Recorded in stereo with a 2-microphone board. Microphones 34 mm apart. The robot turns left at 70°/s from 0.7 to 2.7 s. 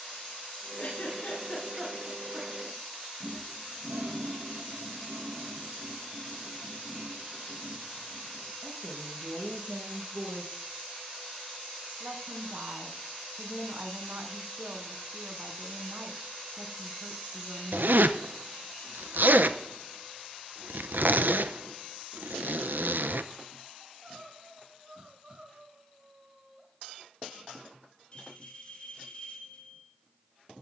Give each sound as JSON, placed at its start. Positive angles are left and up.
{"t": 0.8, "sound": "a giggle", "side_deg": 60, "distance_m": 9.5}
{"t": 3.2, "sound": "a toilet flushing", "side_deg": -65, "distance_m": 2.5}
{"t": 8.6, "sound": "a woman speaking", "side_deg": -75, "distance_m": 5.5}
{"t": 12.0, "sound": "a woman speaking", "side_deg": -50, "distance_m": 3.0}
{"t": 17.7, "sound": "a zipper", "side_deg": -75, "distance_m": 1.0}
{"t": 23.8, "sound": "crying", "side_deg": -30, "distance_m": 3.5}
{"t": 28.1, "sound": "a bell", "side_deg": 30, "distance_m": 4.5}